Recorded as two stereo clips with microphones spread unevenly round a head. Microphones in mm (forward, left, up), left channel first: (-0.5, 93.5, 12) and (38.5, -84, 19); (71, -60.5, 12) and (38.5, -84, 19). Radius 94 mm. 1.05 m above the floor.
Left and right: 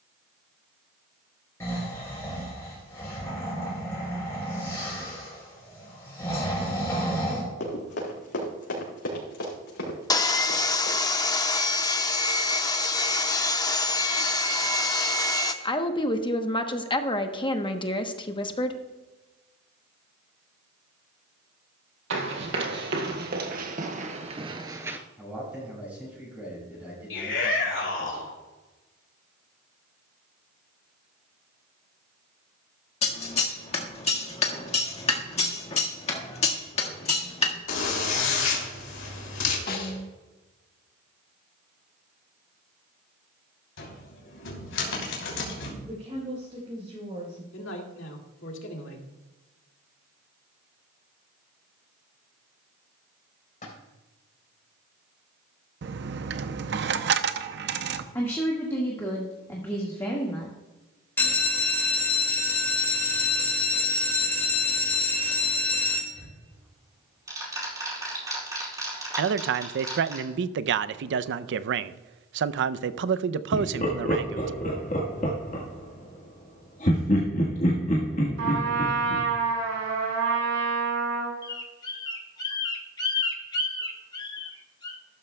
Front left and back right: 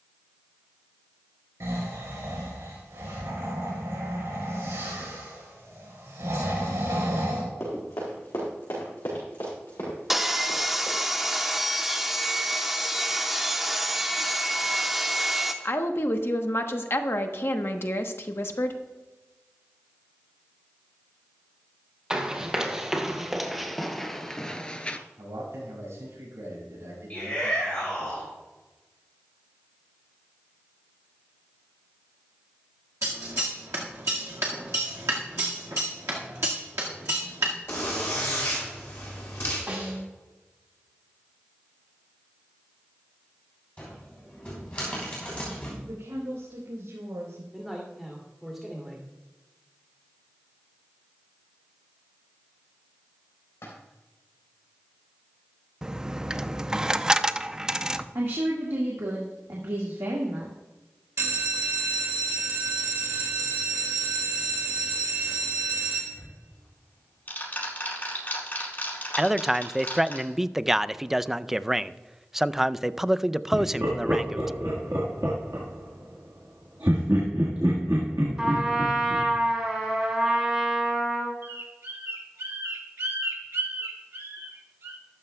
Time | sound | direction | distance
1.6 | snoring | straight behind | 5 m
7.6 | running footsteps | 75° left | 4 m
10.1 | sawing | 105° left | 0.7 m
15.6 | a woman speaking | 40° left | 1.0 m
22.1 | running footsteps | 75° right | 2.5 m
25.2 | a man speaking | 160° right | 6 m
27.1 | a shout | 95° left | 3 m
33.0 | scissors | 160° left | 1.7 m
37.7 | a zipper | 95° left | 3 m
39.7 | a snare drum | 140° left | 1.6 m
43.8 | a cupboard door | 105° left | 3 m
45.8 | a woman speaking | 140° right | 4 m
47.5 | a man speaking | 125° left | 2.5 m
53.6 | a splash | 60° left | 4 m
55.8 | a dropped coin | 80° right | 0.6 m
58.1 | a woman speaking | straight behind | 1.6 m
61.2 | a bell | straight behind | 2.0 m
66.1 | ticking | 5° right | 5 m
69.2 | a man speaking | 60° right | 0.5 m
73.5 | laughter | 155° left | 1.4 m
78.4 | a trumpet | 70° right | 5 m
81.4 | a bird | 170° left | 1.0 m